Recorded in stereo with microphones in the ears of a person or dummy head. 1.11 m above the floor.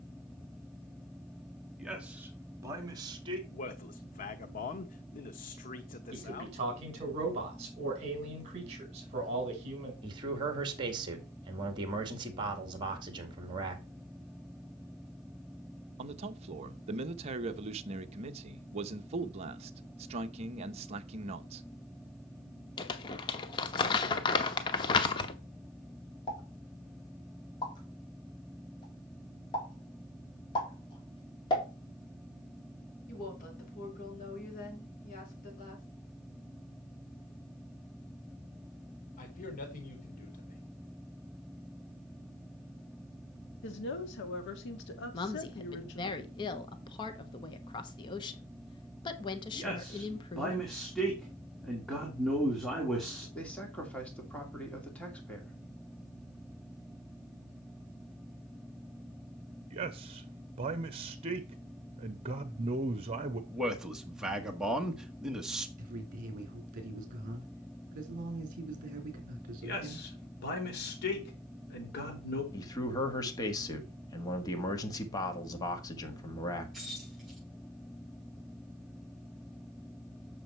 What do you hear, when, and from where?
1.8 s a man speaking: 5° right (ahead or behind), 2 m; by 3.4 s 25° right (ahead or behind), 2.5 m
3.5 s a man speaking: 40° left (ahead or behind), 1.2 m
6.1 s a man speaking: 35° right (ahead or behind), 5.5 m
10.0 s a man speaking: 25° right (ahead or behind), 2 m
16.0 s a man speaking: 35° right (ahead or behind), 1.0 m
22.8 s crumpling: 20° left (ahead or behind), 0.9 m
26.3 s a pop: 25° left (ahead or behind), 3.5 m
33.1 s a woman speaking: 45° left (ahead or behind), 5 m
39.2 s a man speaking: 45° left (ahead or behind), 3.5 m
43.6 s a woman speaking: 65° left (ahead or behind), 1.7 m
45.1 s a woman speaking: 25° left (ahead or behind), 1.0 m
49.5 s a man speaking: 5° left (ahead or behind), 2 m
53.4 s a man speaking: 5° left (ahead or behind), 2.5 m
59.7 s a man speaking: 30° right (ahead or behind), 0.8 m
63.5 s a man speaking: 5° right (ahead or behind), 1.2 m
65.8 s a man speaking: 45° right (ahead or behind), 3 m
69.6 s a man speaking: 55° left (ahead or behind), 4 m
72.5 s a man speaking: 20° left (ahead or behind), 1.6 m
76.7 s keys jangling: centre (ahead or behind), 6 m